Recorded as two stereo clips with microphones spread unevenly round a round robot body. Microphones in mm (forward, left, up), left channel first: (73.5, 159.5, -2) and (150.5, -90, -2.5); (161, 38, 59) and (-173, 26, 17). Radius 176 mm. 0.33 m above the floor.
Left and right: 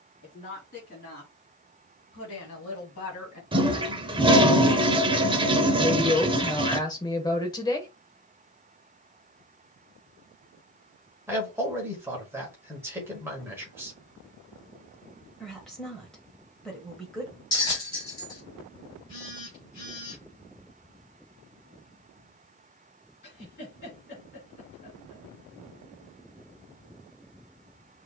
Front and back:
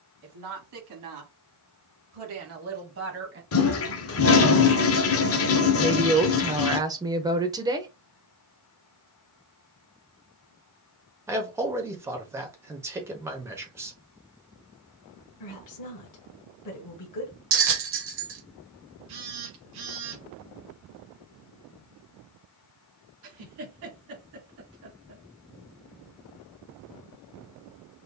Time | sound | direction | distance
0.2 | a woman speaking | 175° left | 3 m
3.5 | a toilet flushing | 15° right | 0.8 m
5.8 | a woman speaking | 155° left | 0.9 m
11.3 | a man speaking | 135° right | 1.1 m
15.4 | a woman speaking | 20° left | 1.3 m
17.5 | a bell | straight behind | 1.4 m
19.1 | a phone buzzing | 175° right | 2.5 m
23.2 | a giggle | 170° left | 3.5 m